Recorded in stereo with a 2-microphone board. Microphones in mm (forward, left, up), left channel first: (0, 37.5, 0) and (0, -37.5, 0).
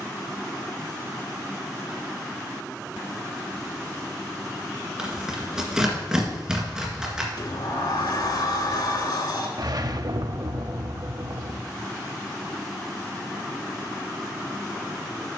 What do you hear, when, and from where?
5.0 s tearing paper: 5° right (ahead or behind), 2 m
7.4 s a sliding door: 65° left (ahead or behind), 1.4 m
9.6 s a whoosh: 60° right (ahead or behind), 0.6 m